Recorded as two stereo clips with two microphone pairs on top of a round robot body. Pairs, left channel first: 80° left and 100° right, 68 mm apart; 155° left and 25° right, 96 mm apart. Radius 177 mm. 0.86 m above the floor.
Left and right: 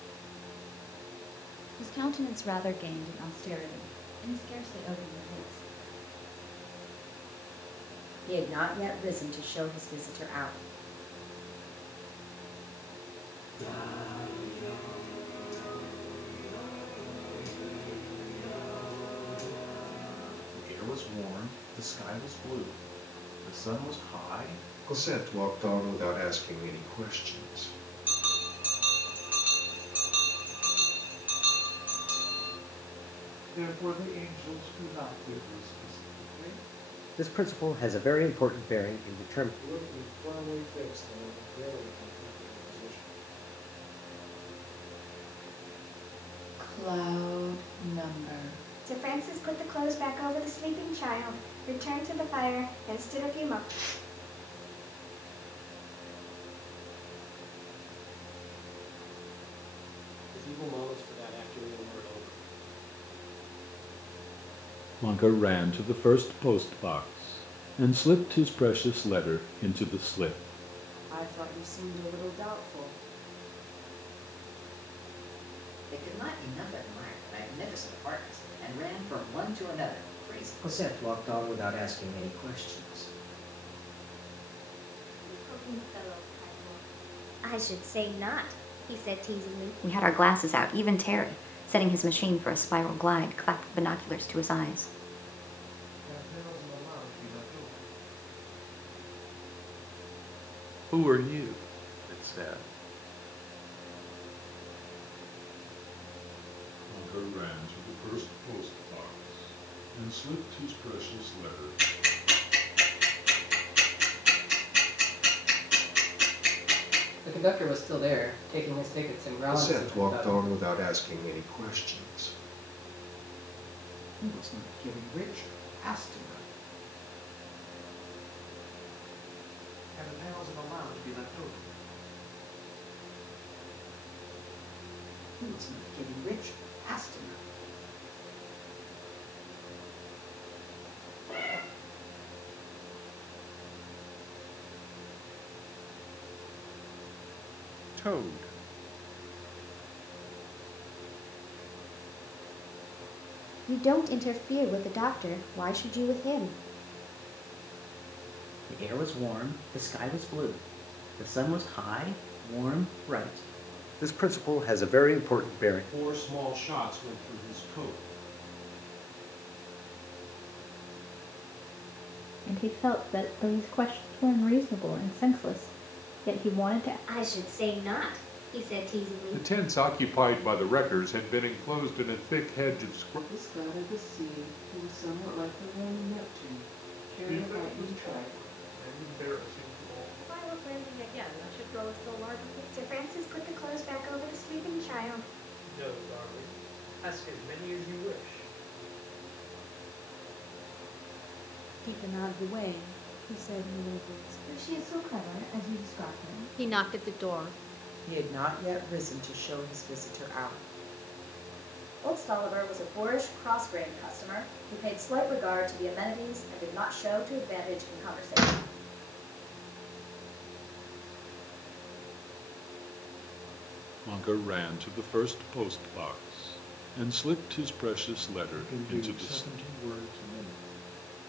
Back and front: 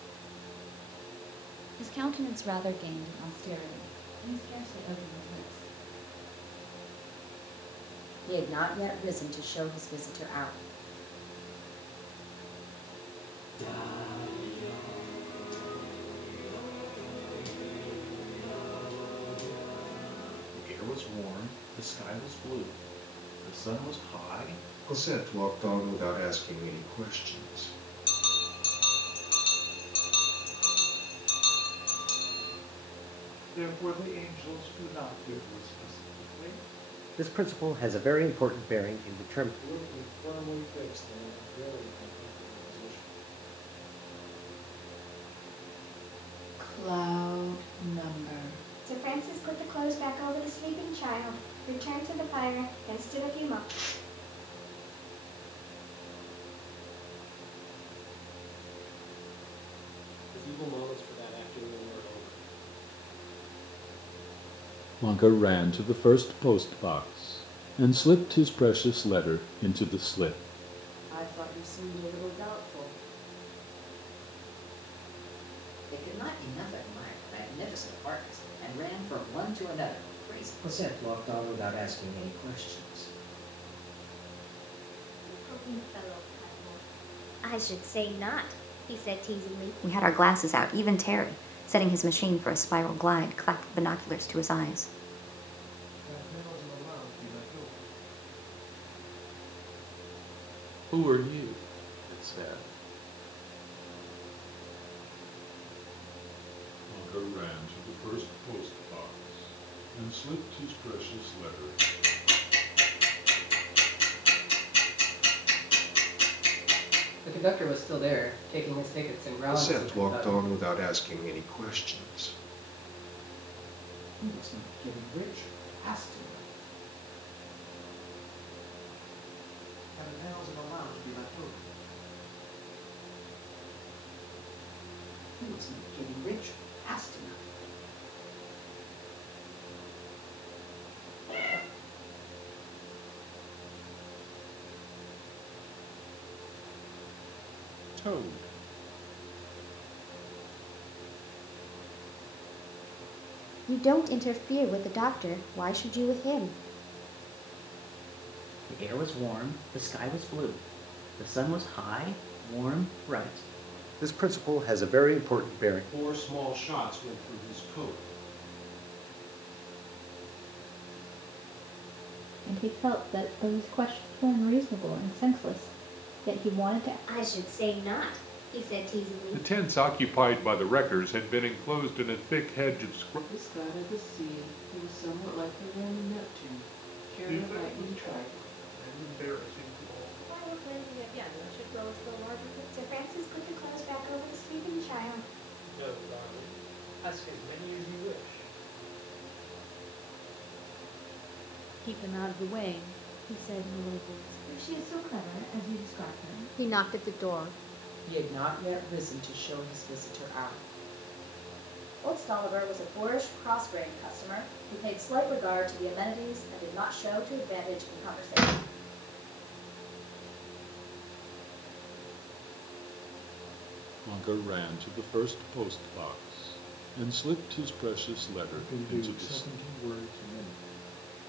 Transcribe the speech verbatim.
His countenance rather gained in austerity, and he scarcely opened his lips. He had not yet risen to show his visitor out. The air was warm, the sky was blue, the sun was high. Cosette walked on without asking any questions. Therefore, the angels do not give us specifically. This principle has a very important bearing in determining. The would be firmly fixed in a very uncomfortable position. Cloud number. Sir Francis put the clothes back over the sleeping child, returned to the fire, and stood a few moments. The feeble moments for that afternoon were over. Wonka ran to the first post box and slipped his precious letter into the slip. I thought you seemed a little doubtful. They could not enough admire the magnificent apartments and ran from one to another, crazy. Cosette walked on without asking any questions. What a poking fellow, cried Wonka. I should say not, he said teasingly. We had our glasses out, even Terry, setting his machine for a spiral glide, clapped binoculars to his eyes. That wasn't allowed to be left open. Who are you? It said. Wonka ran to the first post box and slipped his precious letter. The conductor was still there, taking his tickets and growling. Cosette walked on without asking any questions. He was not getting rich. Has to know. And the panels in the lounge be left open. He was not getting rich. Has to know. Toad. You don't interfere with the doctor. Why should you with him? The air was warm, the sky was blue. The sun was high, warm, bright. This principle has a very important bearing. Four small shots went through his coat. And he felt that those questions were unreasonable and senseless. Yet he wanted to... I should say not, he said teasingly. The tents occupied by the wreckers had been enclosed in a thick hedge of scrub. This god of the sea, who was somewhat like the rainy Neptune, carried a lightning trident. And embarrassing to all. If I was landing again, I should grow still larger. Sir Francis put the clothes back over the sleeping child. No, darling. Ask as many as you wish. Keep him out of the way, he said in a low voice. If she is so clever as you describe her. He knocked at the door. He had not yet risen to show his visitor out. Old Stolliver was a boorish, cross-grained customer who paid slight regard to the amenities and did not show to advantage in conversation. Wonka ran to the first post box and slipped his precious letter into the seventy words a minute.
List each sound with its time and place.
1.8 s a woman speaking: 75° left, 0.9 m; by 5.6 s 25° right, 3 m
8.3 s a woman speaking: 160° right, 2.0 m
13.6 s singing: 125° left, 1.1 m
20.5 s a man speaking: 95° right, 6 m
24.9 s a man speaking: 75° right, 3.5 m
28.1 s a bell: 170° right, 0.7 m
33.5 s a man speaking: 125° right, 2.5 m
37.2 s a man speaking: 45° left, 0.6 m
39.6 s a man speaking: 150° right, 4 m
46.6 s a woman speaking: 80° right, 5 m
48.9 s a woman speaking: 50° right, 2.5 m
53.7 s tape being pulled: 115° right, 2.5 m
60.3 s a man speaking: 170° left, 1.7 m
65.0 s a man speaking: 145° left, 0.5 m
71.1 s a woman speaking: 75° right, 1.5 m
75.9 s a man speaking: 155° right, 4 m
80.6 s a man speaking: 25° right, 2 m
85.2 s a woman speaking: 100° right, 5.5 m
87.4 s a woman speaking: 145° right, 1.3 m
89.8 s a woman speaking: 140° left, 0.9 m
96.1 s a man speaking: 85° right, 3.5 m
100.9 s a man speaking: 50° right, 1.1 m
106.9 s a man speaking: 95° right, 4.5 m
111.8 s ticking: 175° right, 3.5 m
117.2 s a man speaking: 95° right, 2.5 m
119.5 s a man speaking: 115° right, 1.8 m
124.2 s a woman speaking: 30° right, 2 m
129.9 s a man speaking: 170° right, 4.5 m
135.4 s a woman speaking: 135° right, 3.5 m
141.3 s a cat meowing: 145° left, 0.8 m
148.0 s a man speaking: 45° right, 0.6 m
153.7 s a woman speaking: 115° left, 1.1 m
158.7 s a man speaking: 105° right, 1.1 m
164.0 s a man speaking: 30° left, 0.7 m
165.9 s a man speaking: 125° right, 4 m
172.5 s a woman speaking: 15° left, 0.7 m
177.1 s a woman speaking: 170° right, 4.5 m
179.3 s a man speaking: 105° left, 1.1 m
183.3 s a woman speaking: 130° right, 2 m
187.2 s a man speaking: 90° right, 3 m
190.2 s a woman speaking: 35° right, 1.9 m
192.7 s a woman speaking: 30° right, 2.5 m
195.6 s a woman speaking: 55° right, 5 m
201.8 s a woman speaking: 105° left, 1.1 m
204.5 s a woman speaking: 95° right, 3.5 m
206.6 s a woman speaking: straight behind, 0.7 m
208.1 s a woman speaking: 60° right, 1.5 m
212.0 s a woman speaking: 60° right, 2.5 m
218.4 s a door slam: 100° right, 1.4 m
224.1 s a man speaking: 35° right, 0.7 m
228.5 s a man speaking: 175° right, 1.2 m